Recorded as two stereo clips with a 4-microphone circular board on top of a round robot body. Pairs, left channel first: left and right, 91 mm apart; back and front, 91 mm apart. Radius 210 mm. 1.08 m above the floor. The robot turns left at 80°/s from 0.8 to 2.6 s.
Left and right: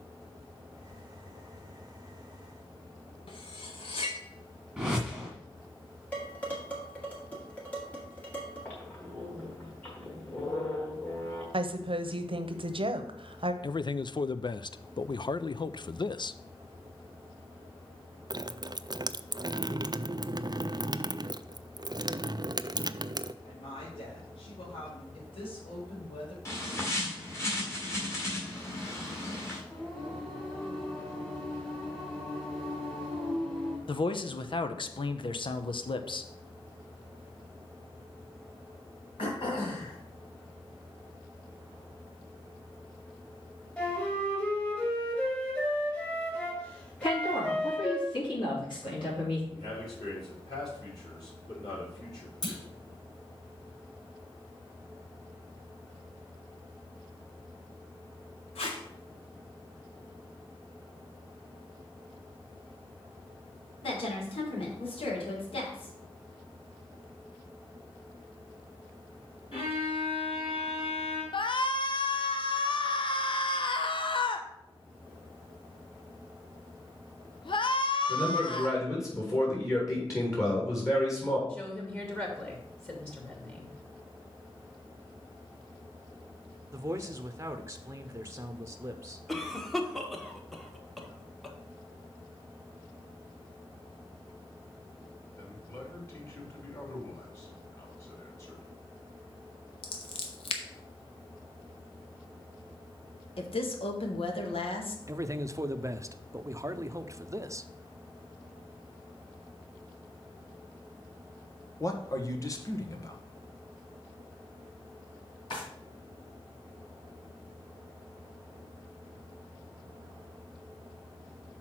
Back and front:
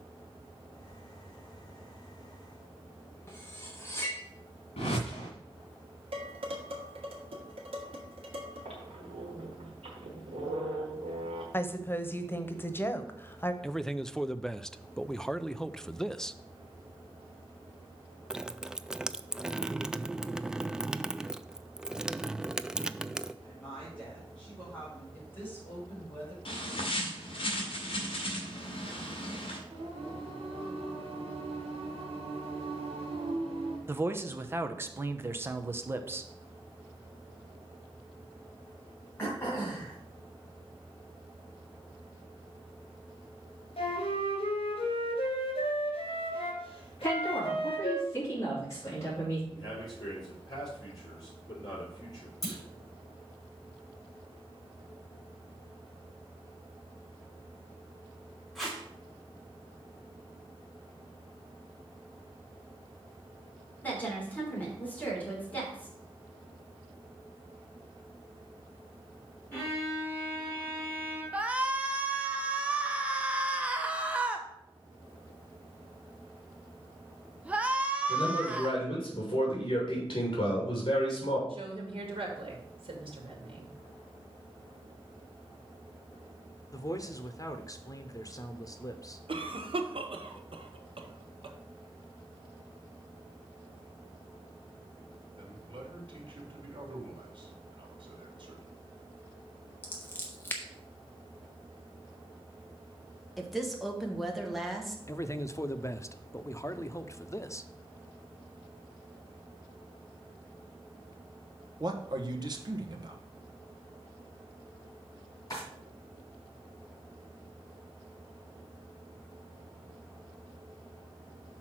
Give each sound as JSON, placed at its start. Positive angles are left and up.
{"t": 3.3, "sound": "cutlery clinking", "azimuth_deg": 115, "distance_m": 0.8}
{"t": 4.8, "sound": "a whoosh", "azimuth_deg": 180, "distance_m": 1.6}
{"t": 6.1, "sound": "dishes clattering", "azimuth_deg": 15, "distance_m": 1.7}
{"t": 8.7, "sound": "a squeak", "azimuth_deg": 15, "distance_m": 1.3}
{"t": 11.5, "sound": "a woman speaking", "azimuth_deg": -115, "distance_m": 0.8}
{"t": 13.6, "sound": "a man speaking", "azimuth_deg": 95, "distance_m": 0.6}
{"t": 18.3, "sound": "dripping", "azimuth_deg": -80, "distance_m": 0.5}
{"t": 23.4, "sound": "a woman speaking", "azimuth_deg": 105, "distance_m": 2.0}
{"t": 25.1, "sound": "a woman speaking", "azimuth_deg": 115, "distance_m": 4.5}
{"t": 26.4, "sound": "a bird", "azimuth_deg": 150, "distance_m": 2.0}
{"t": 29.7, "sound": "singing", "azimuth_deg": 10, "distance_m": 2.0}
{"t": 33.9, "sound": "a man speaking", "azimuth_deg": 65, "distance_m": 0.8}
{"t": 39.2, "sound": "throat clearing", "azimuth_deg": 115, "distance_m": 2.0}
{"t": 43.8, "sound": "a flute", "azimuth_deg": 165, "distance_m": 2.5}
{"t": 47.0, "sound": "a woman speaking", "azimuth_deg": 120, "distance_m": 3.5}
{"t": 49.5, "sound": "a man speaking", "azimuth_deg": 135, "distance_m": 4.0}
{"t": 52.4, "sound": "a clunk", "azimuth_deg": 125, "distance_m": 4.0}
{"t": 58.5, "sound": "tape being pulled", "azimuth_deg": 90, "distance_m": 1.1}
{"t": 63.8, "sound": "a woman speaking", "azimuth_deg": 105, "distance_m": 3.5}
{"t": 69.5, "sound": "a violin", "azimuth_deg": 115, "distance_m": 4.0}
{"t": 71.3, "sound": "a shout", "azimuth_deg": 75, "distance_m": 0.9}
{"t": 78.1, "sound": "a man speaking", "azimuth_deg": 145, "distance_m": 2.5}
{"t": 81.5, "sound": "a woman speaking", "azimuth_deg": 20, "distance_m": 2.0}
{"t": 86.7, "sound": "a man speaking", "azimuth_deg": -140, "distance_m": 0.9}
{"t": 89.3, "sound": "a cough", "azimuth_deg": 0, "distance_m": 1.6}
{"t": 95.4, "sound": "a man speaking", "azimuth_deg": 30, "distance_m": 3.0}
{"t": 99.8, "sound": "scissors", "azimuth_deg": 110, "distance_m": 0.6}
{"t": 103.4, "sound": "a woman speaking", "azimuth_deg": 90, "distance_m": 1.6}
{"t": 105.1, "sound": "a man speaking", "azimuth_deg": -135, "distance_m": 0.8}
{"t": 111.8, "sound": "a man speaking", "azimuth_deg": 40, "distance_m": 1.5}
{"t": 115.5, "sound": "a drawer", "azimuth_deg": 125, "distance_m": 3.0}